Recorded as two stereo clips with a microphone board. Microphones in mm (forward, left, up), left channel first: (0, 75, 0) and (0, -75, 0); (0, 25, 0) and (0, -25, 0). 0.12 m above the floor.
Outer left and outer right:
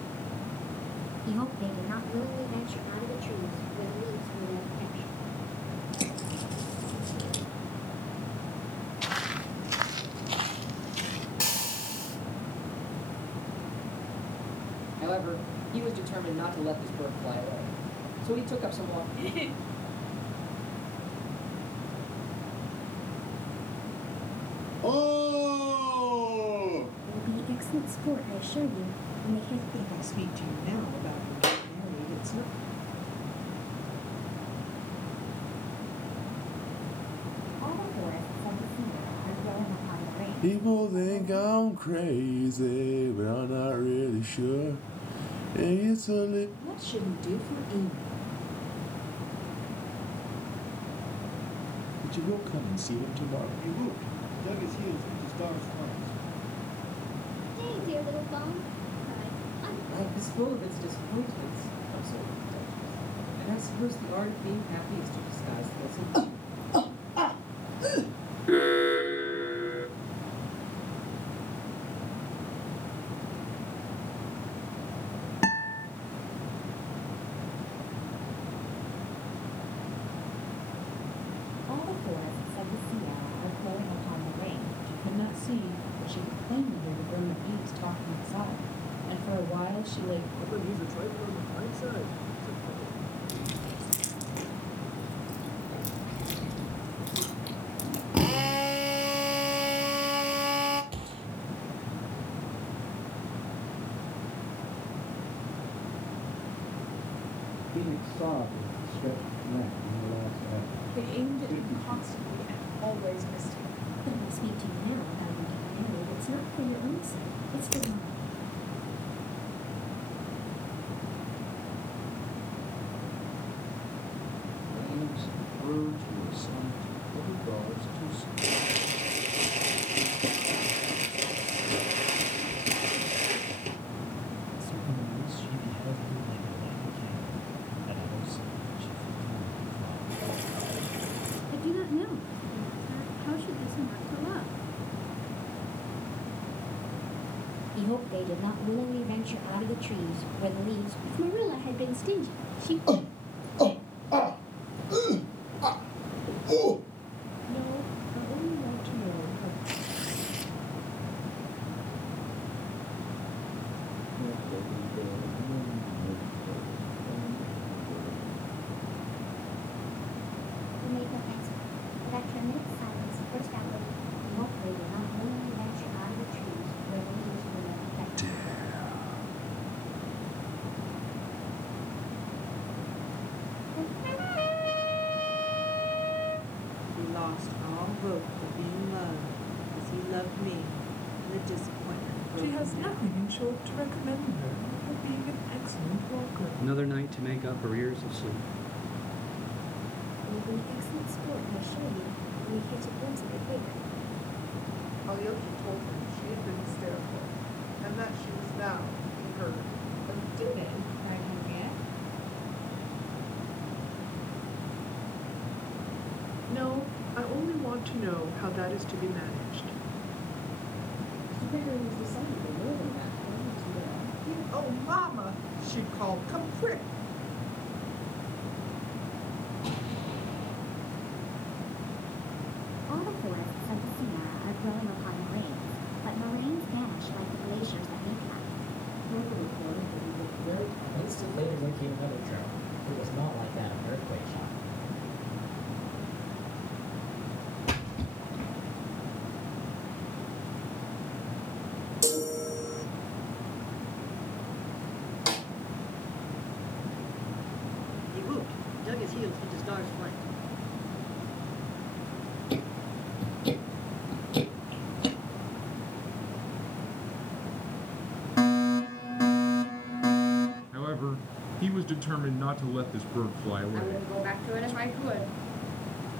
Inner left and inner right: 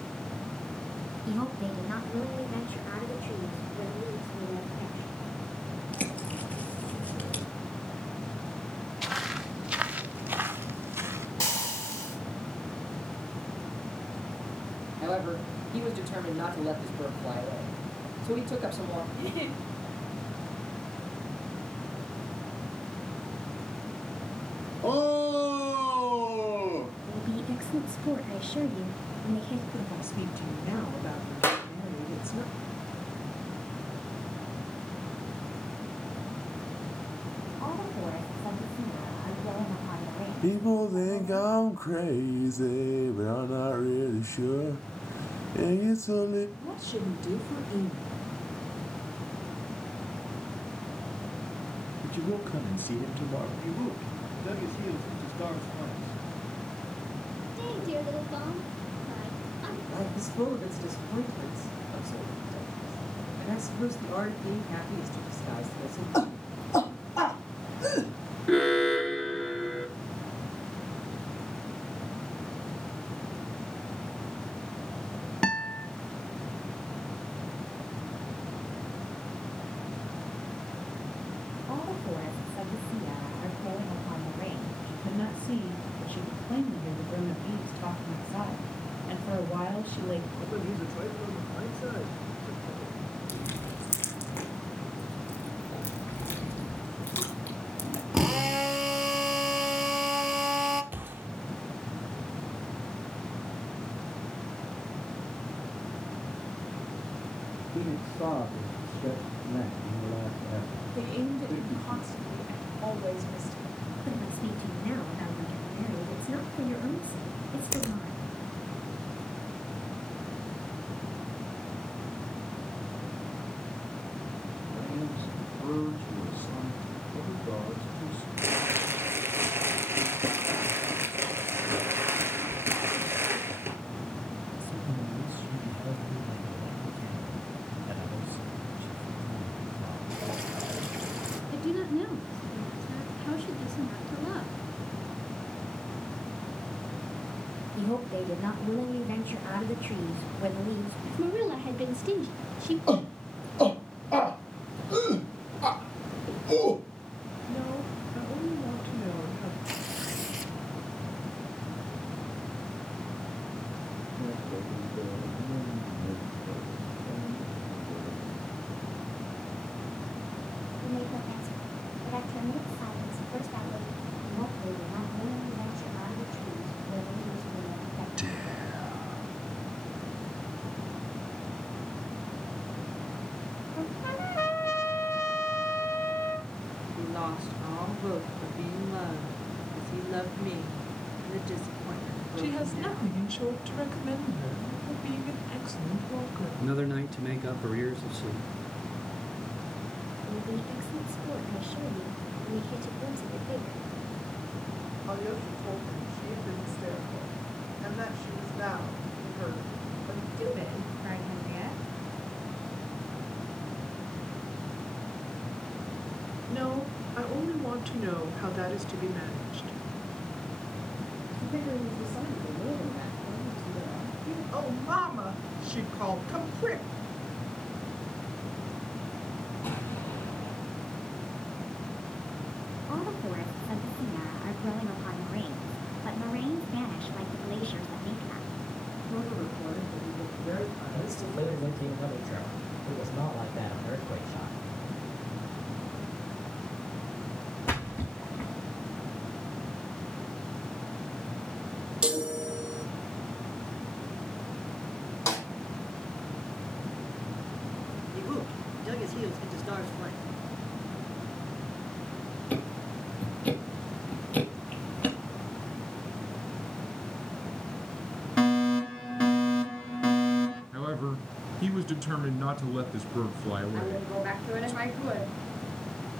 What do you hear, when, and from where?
1.3 s a woman speaking: 5° right (ahead or behind), 1.3 m; by 5.2 s 65° left (ahead or behind), 3 m
5.9 s a bird: 30° left (ahead or behind), 3 m
9.0 s footsteps: 5° left (ahead or behind), 1.1 m; by 11.3 s 55° right (ahead or behind), 1.7 m
11.4 s frying: 75° left (ahead or behind), 5.5 m
15.0 s a man speaking: 5° left (ahead or behind), 4.5 m
19.1 s a giggle: 80° left, 6.5 m
24.8 s a shout: 55° left (ahead or behind), 1.6 m
27.1 s a woman speaking: 15° left (ahead or behind), 1.9 m
29.7 s a woman speaking: 55° left (ahead or behind), 3 m
31.4 s a clap: 55° left (ahead or behind), 3.5 m
37.6 s a woman speaking: 70° left (ahead or behind), 5.5 m
40.4 s singing: 70° left (ahead or behind), 0.8 m
46.6 s a woman speaking: 70° left (ahead or behind), 3.5 m
52.0 s a man speaking: 45° left (ahead or behind), 1.6 m
53.6 s a man speaking: 50° left (ahead or behind), 2 m
57.6 s a woman speaking: 10° right (ahead or behind), 3.5 m
59.9 s a man speaking: 70° left (ahead or behind), 4.5 m
66.1 s a shout: 65° left (ahead or behind), 5 m
68.5 s an alarm: 15° left (ahead or behind), 1.3 m
75.4 s a guitar: 20° left (ahead or behind), 0.7 m
81.7 s a woman speaking: 40° left (ahead or behind), 3 m
84.9 s a woman speaking: 30° left (ahead or behind), 3 m
90.4 s a man speaking: 25° left (ahead or behind), 1.4 m
93.3 s crushing: 55° left (ahead or behind), 4.5 m
98.1 s a drill: 5° right (ahead or behind), 1.6 m
100.9 s a gunshot: 40° right (ahead or behind), 1.1 m
107.6 s a man speaking: 65° left (ahead or behind), 3 m
111.0 s a woman speaking: centre (ahead or behind), 4.5 m
114.0 s a woman speaking: 35° left (ahead or behind), 2.5 m
117.7 s a finger snap: 55° left (ahead or behind), 2 m
124.7 s a man speaking: 35° left (ahead or behind), 4.5 m
128.4 s crumpling: 50° right (ahead or behind), 3 m
134.6 s a man speaking: 35° right (ahead or behind), 1.6 m
140.1 s dripping: 10° right (ahead or behind), 2.5 m
141.5 s a woman speaking: 15° left (ahead or behind), 1.1 m
147.8 s a woman speaking: 40° left (ahead or behind), 2.5 m
151.1 s a woman speaking: 15° right (ahead or behind), 3 m
152.9 s a shout: 25° left (ahead or behind), 4.5 m
157.5 s a woman speaking: 40° left (ahead or behind), 2.5 m
159.7 s tearing paper: 5° right (ahead or behind), 2.0 m
164.2 s a man speaking: 40° left (ahead or behind), 4 m
170.8 s a woman speaking: 80° left, 5.5 m
174.2 s a woman speaking: 10° left (ahead or behind), 6 m
178.2 s whispering: 15° right (ahead or behind), 1.3 m
183.8 s a trumpet: 70° left (ahead or behind), 1.1 m
187.0 s a woman speaking: 20° right (ahead or behind), 1.6 m
192.4 s a woman speaking: 15° left (ahead or behind), 1.1 m
196.6 s a man speaking: 5° right (ahead or behind), 1.5 m
200.3 s a woman speaking: 20° right (ahead or behind), 1.6 m
205.1 s a woman speaking: 5° left (ahead or behind), 6 m
210.4 s a woman speaking: 40° right (ahead or behind), 2.5 m
216.5 s a woman speaking: 10° right (ahead or behind), 1.6 m
221.3 s a man speaking: 20° left (ahead or behind), 2.0 m
224.5 s a woman speaking: 20° right (ahead or behind), 1.4 m
229.6 s an explosion: 45° left (ahead or behind), 3.5 m
232.9 s a woman speaking: 25° left (ahead or behind), 1.4 m
239.0 s a woman speaking: 50° left (ahead or behind), 4 m
240.9 s a man speaking: 75° left (ahead or behind), 6 m
247.7 s a splash: 50° left (ahead or behind), 5 m
252.0 s a chime: 20° right (ahead or behind), 0.9 m
255.3 s a snare drum: 75° left (ahead or behind), 5.5 m
258.1 s a man speaking: 5° right (ahead or behind), 1.5 m
262.5 s ticking: 30° left (ahead or behind), 3 m
268.4 s a fire alarm: 20° left (ahead or behind), 2.5 m
270.7 s a man speaking: 10° right (ahead or behind), 1.2 m
273.7 s a woman speaking: centre (ahead or behind), 1.9 m